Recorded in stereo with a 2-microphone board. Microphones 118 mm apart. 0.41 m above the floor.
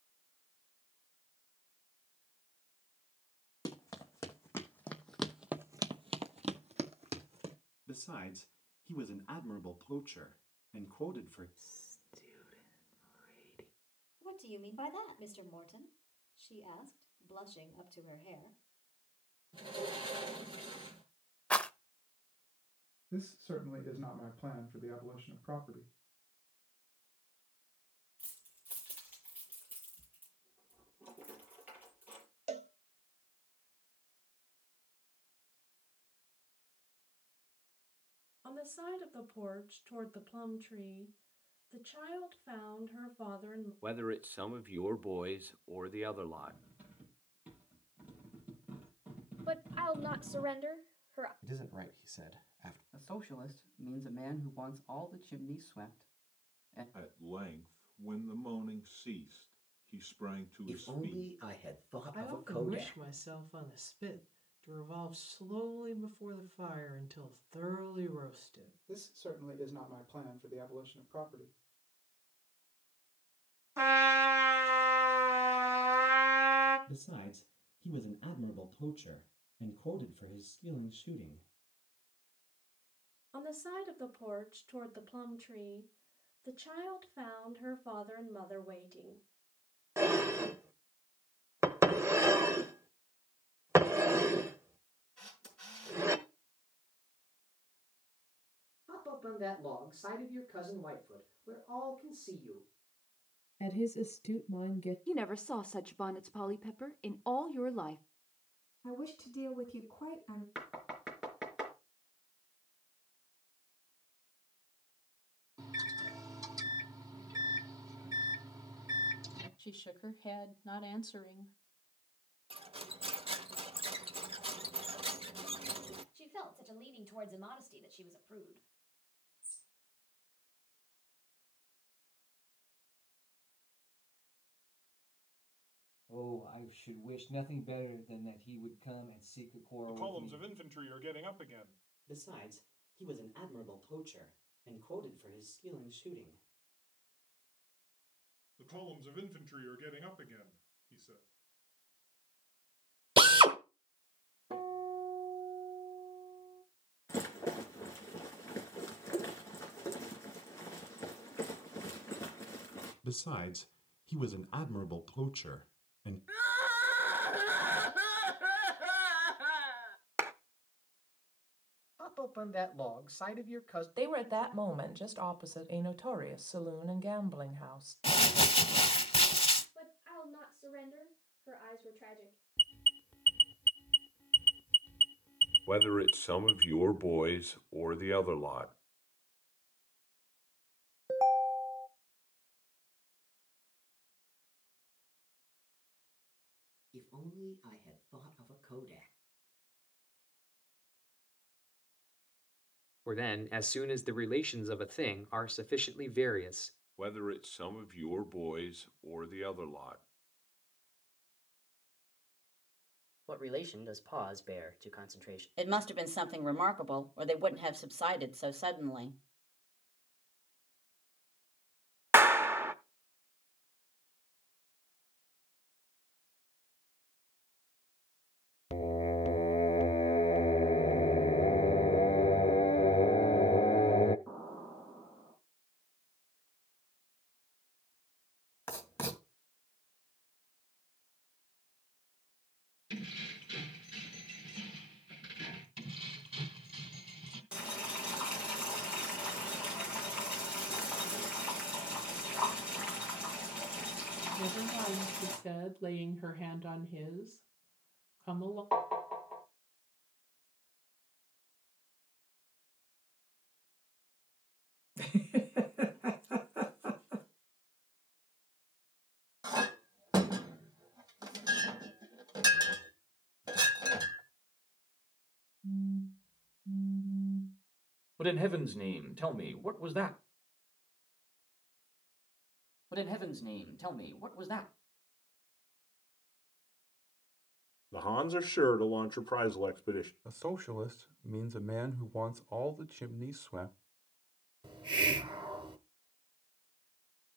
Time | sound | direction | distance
3.6 | running footsteps | 30° left (ahead or behind) | 2 m
7.9 | a man speaking | 20° left (ahead or behind) | 3.5 m
11.6 | whispering | 10° left (ahead or behind) | 1.0 m
14.2 | a woman speaking | 55° left (ahead or behind) | 3.5 m
19.5 | a sliding door | 40° right (ahead or behind) | 2.5 m
21.5 | a rattle | 10° left (ahead or behind) | 0.5 m
23.1 | a man speaking | 15° right (ahead or behind) | 5 m
28.2 | keys jangling | 15° right (ahead or behind) | 8 m
32.5 | a cowbell | 70° right (ahead or behind) | 0.6 m
38.4 | a woman speaking | 20° right (ahead or behind) | 6.5 m
43.8 | a man speaking | 15° right (ahead or behind) | 0.8 m
46.4 | cutlery clinking | 15° right (ahead or behind) | 6 m
49.5 | a woman speaking | 55° right (ahead or behind) | 1.6 m
51.4 | a man speaking | 45° right (ahead or behind) | 1.6 m
52.9 | a man speaking | 10° left (ahead or behind) | 3 m
56.9 | a man speaking | 25° right (ahead or behind) | 4.5 m
60.7 | a man speaking | 10° right (ahead or behind) | 6 m
62.1 | a woman speaking | 55° right (ahead or behind) | 3 m
68.9 | a man speaking | 25° right (ahead or behind) | 9.5 m
73.8 | a trumpet | 25° right (ahead or behind) | 3.5 m
76.9 | a man speaking | 65° left (ahead or behind) | 2.5 m
83.3 | a woman speaking | 25° right (ahead or behind) | 7 m
90.0 | dishes clattering | 25° right (ahead or behind) | 0.9 m
95.2 | a camera shutter | 10° left (ahead or behind) | 6 m
98.9 | a man speaking | 30° right (ahead or behind) | 6.5 m
103.6 | a woman speaking | 70° left (ahead or behind) | 3 m
105.1 | a woman speaking | 10° left (ahead or behind) | 0.7 m
108.8 | a woman speaking | 30° left (ahead or behind) | 5 m
110.5 | knocking | 5° right (ahead or behind) | 4.5 m
115.6 | a microwave | 30° right (ahead or behind) | 1.0 m
119.6 | a woman speaking | 40° left (ahead or behind) | 1.9 m
122.5 | cutlery clinking | 55° right (ahead or behind) | 0.8 m
126.1 | a woman speaking | 10° right (ahead or behind) | 9 m
129.4 | a bird | 5° right (ahead or behind) | 8.5 m
136.1 | a man speaking | 55° left (ahead or behind) | 2.5 m
139.9 | a man speaking | 65° right (ahead or behind) | 2.5 m
142.1 | a man speaking | 25° right (ahead or behind) | 9.5 m
148.6 | a man speaking | 40° right (ahead or behind) | 6 m
153.2 | a drill | 50° right (ahead or behind) | 1.4 m
154.5 | a guitar | 50° right (ahead or behind) | 3.5 m
157.1 | a rattle | 25° left (ahead or behind) | 3 m
163.0 | a man speaking | 50° left (ahead or behind) | 1.4 m
166.3 | crying | 15° right (ahead or behind) | 1.0 m
170.2 | a clap | 20° right (ahead or behind) | 1.0 m
172.0 | a man speaking | 10° left (ahead or behind) | 2 m
174.0 | a woman speaking | 40° right (ahead or behind) | 1.9 m
178.0 | crumpling | 55° left (ahead or behind) | 0.8 m
179.8 | a woman speaking | 5° right (ahead or behind) | 7.5 m
182.6 | an alarm | 15° left (ahead or behind) | 0.6 m
185.7 | a man speaking | 20° left (ahead or behind) | 1.0 m
191.1 | a ringtone | 25° right (ahead or behind) | 0.6 m
196.9 | a man speaking | 35° right (ahead or behind) | 7 m
203.1 | a man speaking | 10° left (ahead or behind) | 0.8 m
207.0 | a man speaking | 5° left (ahead or behind) | 0.9 m
213.3 | a man speaking | 30° right (ahead or behind) | 1.5 m
215.6 | a woman speaking | 60° right (ahead or behind) | 1.4 m
222.1 | a clap | 20° right (ahead or behind) | 0.6 m
228.7 | singing | 70° left (ahead or behind) | 0.6 m
234.3 | an explosion | 5° left (ahead or behind) | 5 m
238.7 | writing | 20° left (ahead or behind) | 2.5 m
242.9 | keys jangling | 40° right (ahead or behind) | 5 m
245.8 | keys jangling | 60° right (ahead or behind) | 2 m
247.5 | boiling | 10° right (ahead or behind) | 9 m
254.4 | a woman speaking | 10° right (ahead or behind) | 7.5 m
258.7 | tapping | 5° right (ahead or behind) | 4 m
265.0 | a giggle | 15° right (ahead or behind) | 6.5 m
269.4 | a clink | 35° right (ahead or behind) | 1.3 m
275.6 | a phone buzzing | 60° right (ahead or behind) | 3 m
278.2 | a man speaking | 10° right (ahead or behind) | 2.0 m
282.9 | a man speaking | 30° left (ahead or behind) | 2.5 m
287.9 | a man speaking | 40° left (ahead or behind) | 0.9 m
290.2 | a man speaking | 25° right (ahead or behind) | 1.0 m
294.6 | a hiss | 40° right (ahead or behind) | 1.0 m